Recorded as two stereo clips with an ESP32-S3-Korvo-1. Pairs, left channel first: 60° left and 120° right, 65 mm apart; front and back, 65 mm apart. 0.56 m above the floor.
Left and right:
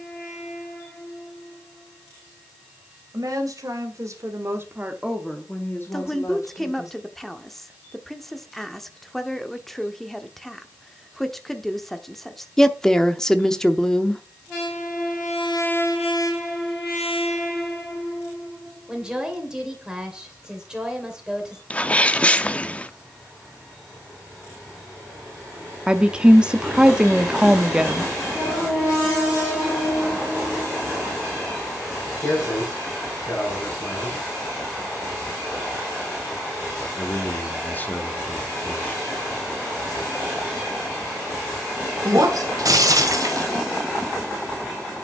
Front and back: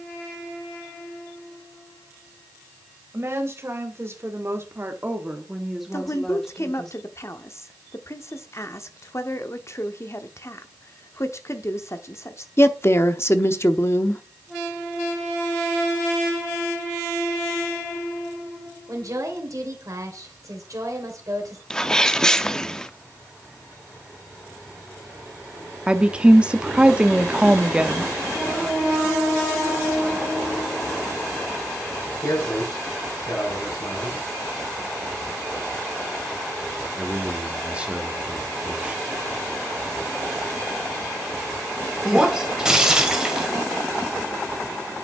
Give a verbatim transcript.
A man's triumph is for the most part over when he is once allowed to. So when Boots came up to the palace, the princess asked whether it were true he had a tap, which could do such and such. "Yet there," said Mister Bloom. When joy and duty clash, 'tis joy must go to... I became surprisingly calm again. Seriously, got all over smiling. I really am sorry about that. What?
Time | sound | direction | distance
3.1 | a woman speaking | 135° right | 3 m
5.9 | a woman speaking | 25° right | 0.9 m
12.6 | a woman speaking | 15° right | 0.8 m
18.9 | a woman speaking | 165° left | 2.5 m
21.7 | a sneeze | 65° left | 0.6 m
25.9 | a woman speaking | 160° right | 0.6 m
32.2 | a man speaking | 20° left | 4.5 m
37.0 | a man speaking | 115° left | 1.1 m
42.0 | breaking glass | 100° right | 1.7 m